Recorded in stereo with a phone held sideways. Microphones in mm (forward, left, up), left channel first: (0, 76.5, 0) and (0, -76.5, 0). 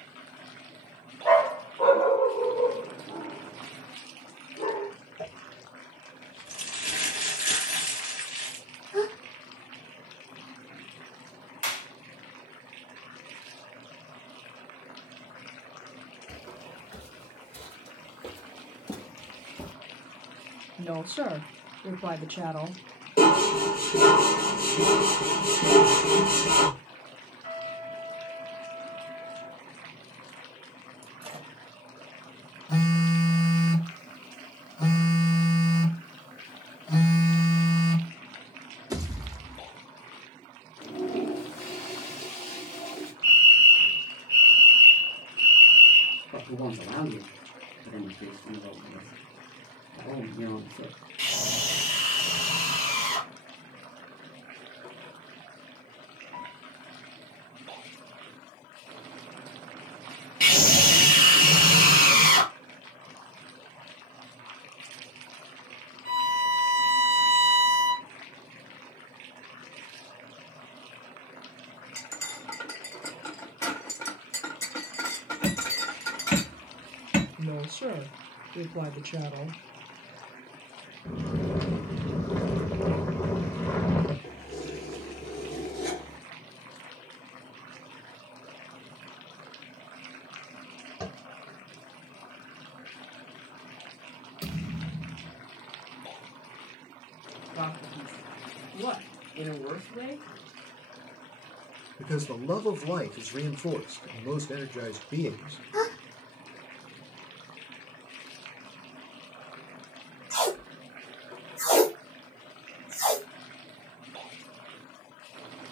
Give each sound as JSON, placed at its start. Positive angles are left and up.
{"t": 1.2, "sound": "a dog barking", "side_deg": 20, "distance_m": 1.0}
{"t": 5.2, "sound": "crumpling", "side_deg": 70, "distance_m": 2.5}
{"t": 8.9, "sound": "a gasp", "side_deg": 65, "distance_m": 1.7}
{"t": 11.6, "sound": "a clap", "side_deg": 55, "distance_m": 1.6}
{"t": 16.3, "sound": "footsteps", "side_deg": 50, "distance_m": 2.0}
{"t": 20.8, "sound": "a woman speaking", "side_deg": -10, "distance_m": 0.7}
{"t": 23.2, "sound": "dishes clattering", "side_deg": 70, "distance_m": 0.8}
{"t": 27.4, "sound": "a trumpet", "side_deg": 60, "distance_m": 2.0}
{"t": 31.0, "sound": "a microwave", "side_deg": -40, "distance_m": 0.8}
{"t": 32.7, "sound": "a phone buzzing", "side_deg": 25, "distance_m": 1.1}
{"t": 38.9, "sound": "a pop", "side_deg": -25, "distance_m": 0.6}
{"t": 40.8, "sound": "a toilet flushing", "side_deg": 65, "distance_m": 1.9}
{"t": 43.2, "sound": "a fire alarm", "side_deg": -25, "distance_m": 1.4}
{"t": 46.3, "sound": "a man speaking", "side_deg": 65, "distance_m": 1.9}
{"t": 51.2, "sound": "a scream", "side_deg": 70, "distance_m": 2.0}
{"t": 56.3, "sound": "a piano", "side_deg": 65, "distance_m": 0.8}
{"t": 60.4, "sound": "a scream", "side_deg": 70, "distance_m": 1.5}
{"t": 66.0, "sound": "a violin", "side_deg": 65, "distance_m": 1.6}
{"t": 72.0, "sound": "cutlery clinking", "side_deg": 20, "distance_m": 1.1}
{"t": 75.4, "sound": "hammering", "side_deg": 60, "distance_m": 1.9}
{"t": 77.4, "sound": "a woman speaking", "side_deg": -75, "distance_m": 0.5}
{"t": 81.0, "sound": "snoring", "side_deg": 20, "distance_m": 0.9}
{"t": 84.2, "sound": "keys jangling", "side_deg": 85, "distance_m": 1.7}
{"t": 91.0, "sound": "tapping", "side_deg": -25, "distance_m": 1.3}
{"t": 94.4, "sound": "a thud", "side_deg": 80, "distance_m": 1.6}
{"t": 97.5, "sound": "a man speaking", "side_deg": 65, "distance_m": 1.6}
{"t": 102.0, "sound": "a man speaking", "side_deg": 15, "distance_m": 0.7}
{"t": 105.7, "sound": "a gasp", "side_deg": 20, "distance_m": 0.6}
{"t": 110.3, "sound": "tape being pulled", "side_deg": 45, "distance_m": 1.3}